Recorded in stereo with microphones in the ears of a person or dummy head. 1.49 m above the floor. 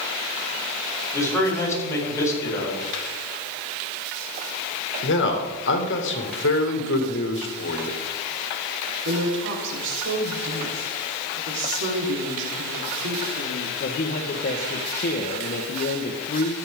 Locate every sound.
1.1 s a man speaking: 20° left (ahead or behind), 6.5 m
5.0 s a man speaking: 70° left (ahead or behind), 2.0 m
9.1 s a woman speaking: 70° right (ahead or behind), 3.5 m
13.8 s a man speaking: 50° left (ahead or behind), 1.3 m